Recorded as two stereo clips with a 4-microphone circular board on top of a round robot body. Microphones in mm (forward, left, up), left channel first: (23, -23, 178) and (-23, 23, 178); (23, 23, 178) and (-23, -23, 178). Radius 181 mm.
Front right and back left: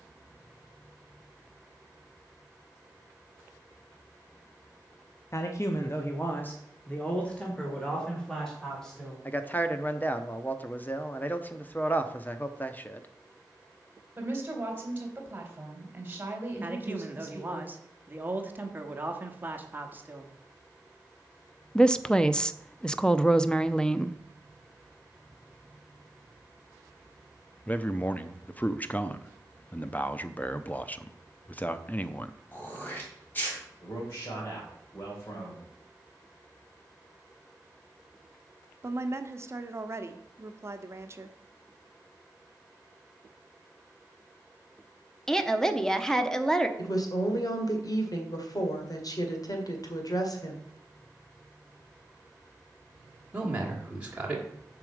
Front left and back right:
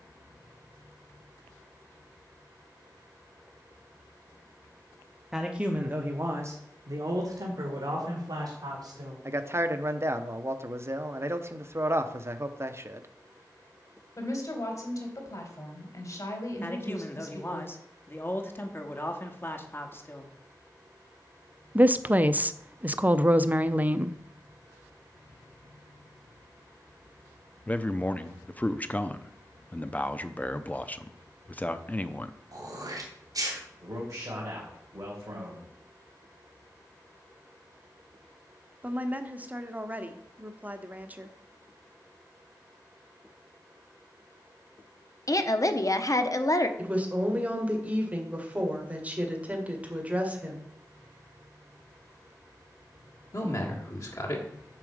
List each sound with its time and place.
5.3 s a man speaking: 55° right, 1.1 m; by 9.2 s 130° right, 3 m
9.2 s a man speaking: 100° right, 0.9 m
14.2 s a woman speaking: 75° left, 3 m
16.6 s a man speaking: 85° left, 1.6 m
21.8 s a woman speaking: 110° right, 0.8 m
27.7 s a man speaking: straight ahead, 0.8 m
32.5 s throat clearing: 110° right, 2.5 m
33.8 s a man speaking: 90° right, 3.5 m
38.8 s a woman speaking: 165° left, 1.2 m
45.3 s a woman speaking: 35° left, 1.1 m
46.8 s a woman speaking: 65° right, 2 m
53.3 s a man speaking: 65° left, 2.5 m